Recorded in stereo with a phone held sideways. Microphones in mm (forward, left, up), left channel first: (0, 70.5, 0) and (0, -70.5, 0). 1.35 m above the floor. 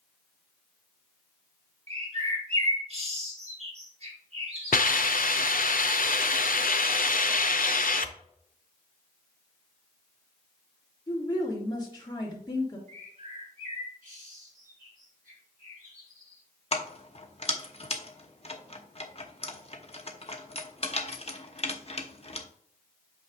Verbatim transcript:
You really must try to think of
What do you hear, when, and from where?
1.9 s a bird: 45° right (ahead or behind), 1.8 m
4.7 s a hiss: 65° left (ahead or behind), 0.5 m
11.1 s a woman speaking: 30° left (ahead or behind), 2.5 m
12.9 s a bird: 65° right (ahead or behind), 4 m
16.7 s keys jangling: 45° left (ahead or behind), 0.9 m